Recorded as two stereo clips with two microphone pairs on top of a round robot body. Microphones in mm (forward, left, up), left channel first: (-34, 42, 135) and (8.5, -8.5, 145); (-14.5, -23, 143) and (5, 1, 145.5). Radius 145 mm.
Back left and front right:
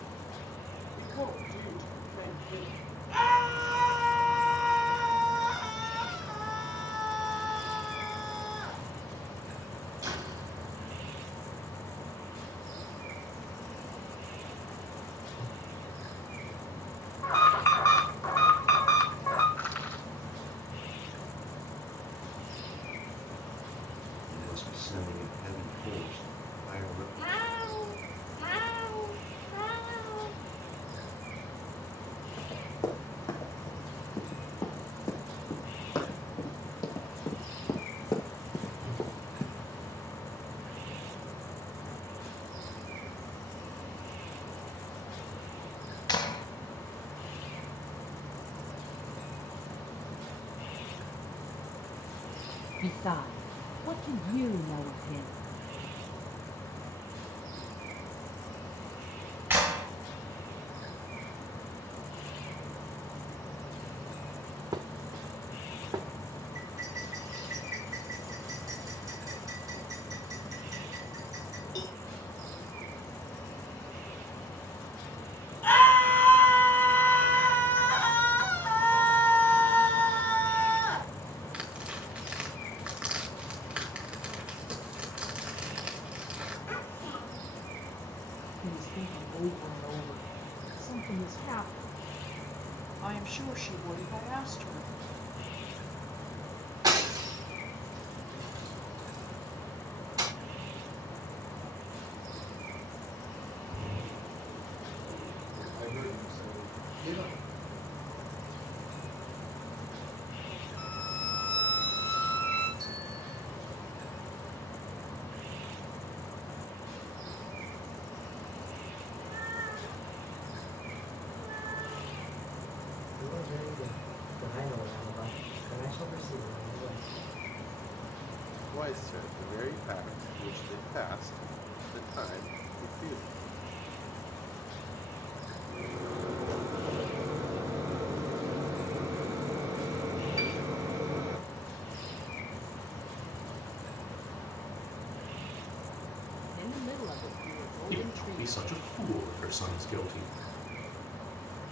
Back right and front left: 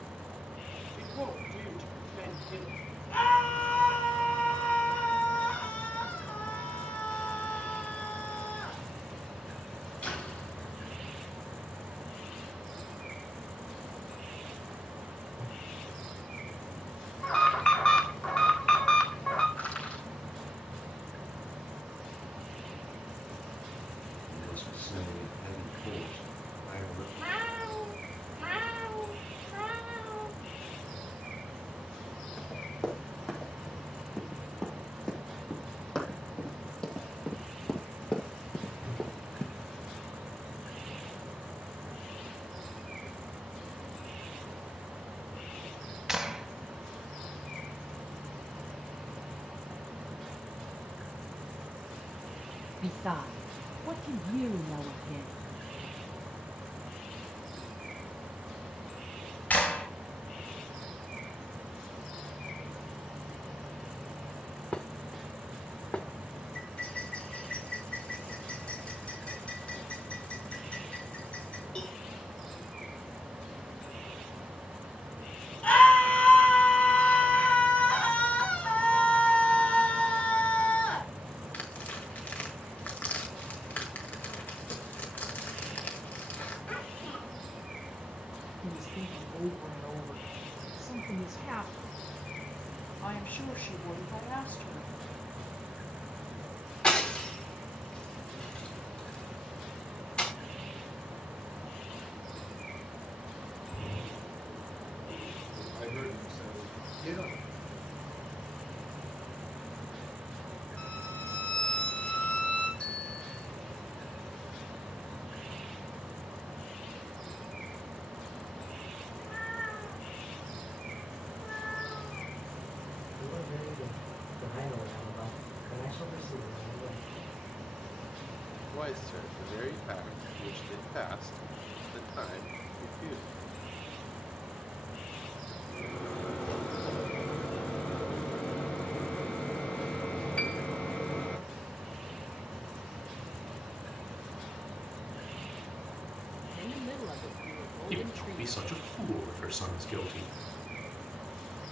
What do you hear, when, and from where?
0.9 s a woman speaking: 125° left, 5.5 m
3.1 s a scream: 130° right, 6 m
10.0 s a door slam: 90° right, 8 m
15.3 s a whoosh: 105° left, 3 m
17.2 s an alarm: 170° left, 2.5 m
19.6 s crushing: 160° right, 9 m
24.3 s a man speaking: 155° right, 7 m
27.1 s a cat meowing: 115° left, 1.9 m
32.4 s running footsteps: 160° left, 5 m; by 39.5 s 165° right, 1.2 m
38.8 s a whoosh: 5° left, 2 m
46.1 s a clap: 125° left, 1.1 m
52.8 s a woman speaking: 130° left, 1.2 m
59.5 s a clap: 110° right, 5 m
64.7 s dishes clattering: 75° right, 0.7 m
66.5 s cutlery clinking: 85° right, 9.5 m
71.8 s a cowbell: 170° left, 1.0 m
75.6 s a scream: 170° right, 9 m
81.5 s tearing paper: 120° right, 1.7 m
86.7 s a child speaking: 170° right, 6.5 m
88.6 s a woman speaking: 135° left, 1.6 m
93.0 s a woman speaking: 145° right, 3 m
96.8 s breaking glass: 75° right, 3.5 m
103.7 s a splash: 90° right, 6 m
105.7 s a man speaking: 45° right, 5.5 m
110.8 s a violin: 170° right, 4 m
112.8 s a bell: 75° right, 8 m
119.1 s a cat meowing: 65° right, 1.7 m
123.2 s a man speaking: 165° right, 9 m
128.7 s a man speaking: 170° left, 1.3 m
135.7 s a microwave: 95° right, 6.5 m
140.4 s a piano: 85° right, 2 m
146.5 s a woman speaking: 150° left, 1.7 m
147.9 s a man speaking: 155° left, 4 m